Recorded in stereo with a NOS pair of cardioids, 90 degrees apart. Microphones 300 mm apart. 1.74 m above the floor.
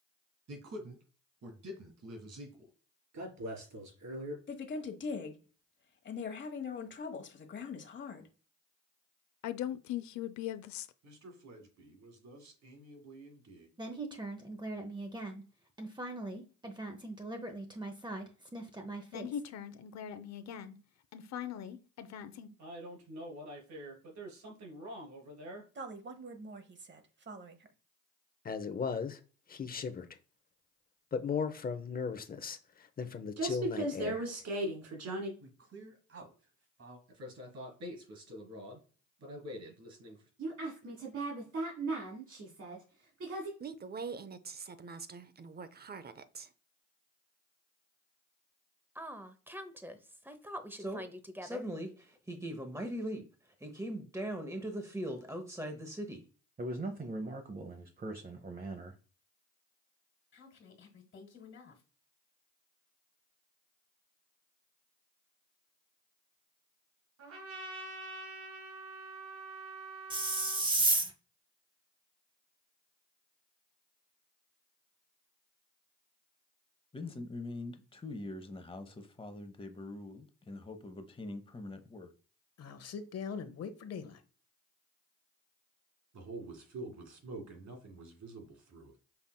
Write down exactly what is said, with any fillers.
They couldn't or didn't live as equal. God bless those earlier. They've begun to dig, and they are having their own troubles, for the ground is hard. I don't think he would be of the... Mister Fledgeby was thus amiably engaged. Then he turned and glared at me again, and finally, advancing deliberately to my side, sniffed at my face. Then he turned and glared at me again, and finally, advancing... I don't know what I fear, but there's something wrong over there. Dolly, one word more, he said, following her. As it was, he shivered, but more from nervousness than from the Just chill night air. Just because there was skating for Johnny... We clear out. Foul. At first I thought Bates was still abroad, but I waited, listening for... You asked me to bear with that man, she said, because he... Lead the way in it, said the master, and work hard at it. Ah, Countess, I thought we should so, find you together. Suddenly, he gave a mighty leap, and came down into the field outside the city. There was nothing remarkable in his person or manner. How can I ever thank you enough? Vincent remained two years in the house of Father de Bérulle in the hope of obtaining permanent work. I'll sit down and wait for daylight. The hole was filled with smoke and nothing was visible through it.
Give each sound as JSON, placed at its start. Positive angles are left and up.
{"t": 0.5, "sound": "a man speaking", "azimuth_deg": -60, "distance_m": 2.5}
{"t": 3.1, "sound": "a man speaking", "azimuth_deg": -70, "distance_m": 3.5}
{"t": 4.5, "sound": "a woman speaking", "azimuth_deg": 40, "distance_m": 1.3}
{"t": 9.4, "sound": "a woman speaking", "azimuth_deg": 70, "distance_m": 0.5}
{"t": 11.0, "sound": "a man speaking", "azimuth_deg": -65, "distance_m": 2.5}
{"t": 13.8, "sound": "a woman speaking", "azimuth_deg": -15, "distance_m": 0.8}
{"t": 19.1, "sound": "a woman speaking", "azimuth_deg": 65, "distance_m": 0.6}
{"t": 22.6, "sound": "a man speaking", "azimuth_deg": -70, "distance_m": 3.0}
{"t": 25.8, "sound": "a woman speaking", "azimuth_deg": -40, "distance_m": 0.9}
{"t": 28.4, "sound": "a man speaking", "azimuth_deg": 30, "distance_m": 0.7}
{"t": 33.4, "sound": "a woman speaking", "azimuth_deg": -60, "distance_m": 2.0}
{"t": 35.4, "sound": "a man speaking", "azimuth_deg": -50, "distance_m": 2.0}
{"t": 37.1, "sound": "a man speaking", "azimuth_deg": -65, "distance_m": 3.0}
{"t": 40.4, "sound": "a woman speaking", "azimuth_deg": -50, "distance_m": 1.6}
{"t": 43.6, "sound": "a woman speaking", "azimuth_deg": -35, "distance_m": 0.6}
{"t": 49.0, "sound": "a woman speaking", "azimuth_deg": -5, "distance_m": 0.8}
{"t": 50.8, "sound": "a woman speaking", "azimuth_deg": -10, "distance_m": 0.9}
{"t": 56.6, "sound": "a man speaking", "azimuth_deg": -30, "distance_m": 0.8}
{"t": 60.3, "sound": "a woman speaking", "azimuth_deg": 40, "distance_m": 1.9}
{"t": 67.2, "sound": "a trumpet", "azimuth_deg": -60, "distance_m": 2.5}
{"t": 70.1, "sound": "a hiss", "azimuth_deg": -15, "distance_m": 0.8}
{"t": 76.9, "sound": "a man speaking", "azimuth_deg": 20, "distance_m": 0.8}
{"t": 82.6, "sound": "a man speaking", "azimuth_deg": 55, "distance_m": 0.9}
{"t": 86.1, "sound": "a man speaking", "azimuth_deg": -65, "distance_m": 2.5}